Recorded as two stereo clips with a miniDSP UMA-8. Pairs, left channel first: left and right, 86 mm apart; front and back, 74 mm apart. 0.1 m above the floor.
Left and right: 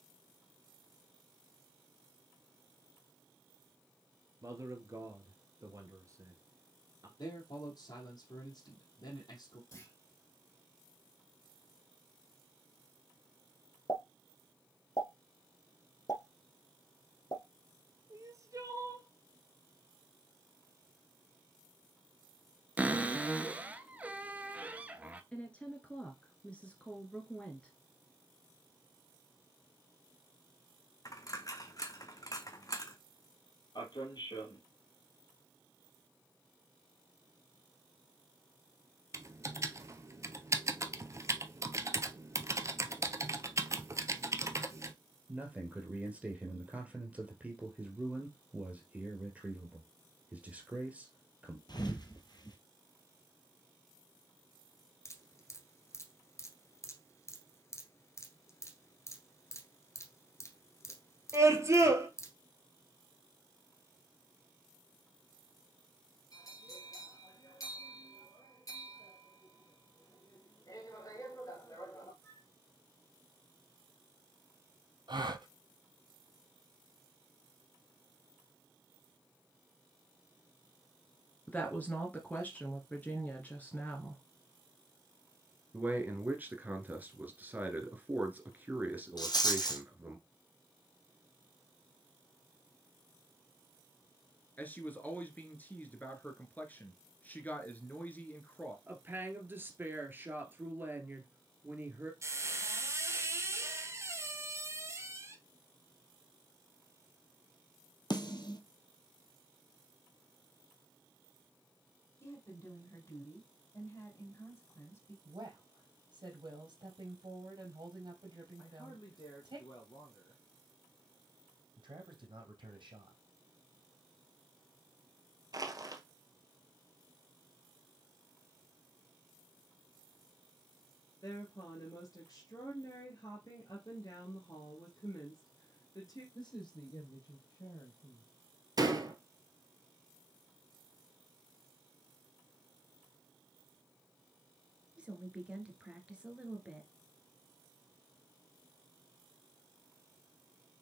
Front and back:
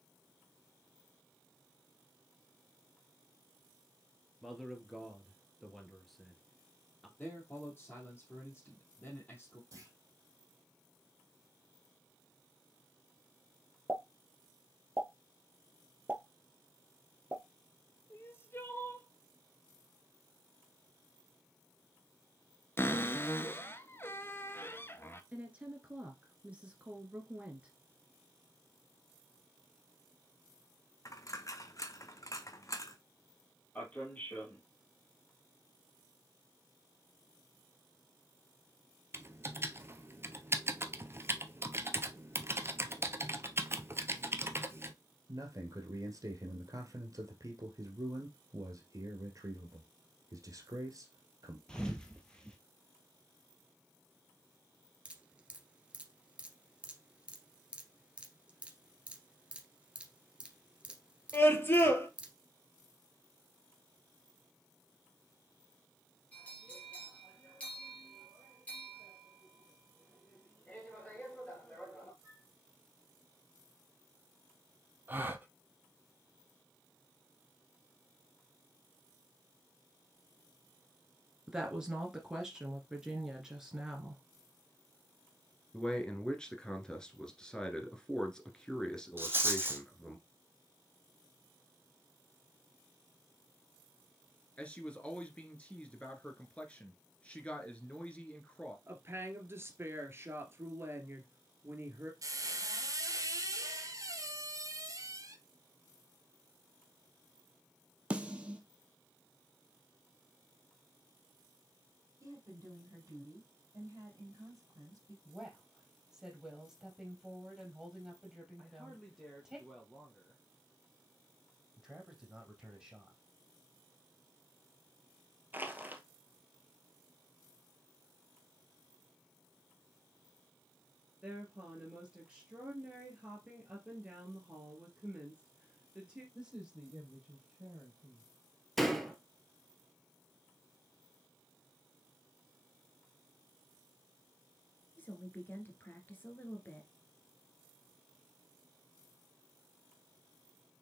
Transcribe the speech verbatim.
Mother of God, the Wanderer said. Up there followed silence for an instant, then an exclamation. And at ten o'clock, Missus Colebrook went. Attention. Nothing could reinstate him in the confidence of the people. His ruin was irretrievable. His disgrace complete. Arthur! That was not the question with Virginia just now. The way in which the contest was decided affords a curious illustration of them. As she was always being teased about her complexion, she got as noisy and cross. A pang of despair shot through Lanyard when he heard... She had been doing her duty, and had in consequence been... Well, said Will, stepping forward and holding up a dripping film. I hardly dared to dwell longer. The trappers did not return a shot. Thereupon, a most extraordinary hopping up and down the hall was commenced. The two... This is the image of charity. He's only begun to practice a little bit.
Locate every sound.
4.4 s a man speaking: 85° right, 1.7 m
7.2 s a man speaking: 65° left, 3 m
9.7 s a clunk: 140° left, 3.5 m
13.9 s a pop: 115° left, 1.6 m
18.1 s crying: 50° right, 1.0 m
22.8 s a cupboard door: 30° right, 0.6 m
25.3 s a woman speaking: 145° left, 1.2 m
31.1 s a dropped coin: 45° left, 1.0 m
33.8 s a man speaking: 70° left, 2.5 m
39.1 s typing on a keyboard: 135° right, 0.8 m
45.3 s a man speaking: 160° right, 1.9 m
51.7 s a thud: 80° left, 1.4 m
55.0 s dripping: 115° left, 1.5 m
61.3 s a scream: 50° right, 2 m
66.3 s a bell: 70° left, 2.5 m
72.2 s a flute: 145° left, 4 m
75.1 s a gasp: 115° right, 0.8 m
81.5 s a woman speaking: 115° left, 1.7 m
85.7 s a man speaking: 60° right, 1.6 m
89.2 s a rattle: 120° left, 1.3 m
94.6 s a man speaking: 50° left, 1.4 m
98.9 s a woman speaking: 145° right, 1.9 m
102.2 s a squeak: 145° right, 1.0 m
108.1 s a snare drum: 110° left, 0.9 m
112.2 s a woman speaking: 135° left, 4 m
115.2 s a woman speaking: 95° right, 3.5 m
118.6 s a man speaking: 85° left, 3 m
121.8 s a man speaking: 95° right, 3 m
125.5 s crushing: 120° right, 1.1 m
131.2 s a woman speaking: 110° left, 2 m
136.3 s a man speaking: 105° left, 3.5 m
138.8 s a door slam: 85° right, 1.1 m
145.0 s a woman speaking: 25° right, 1.8 m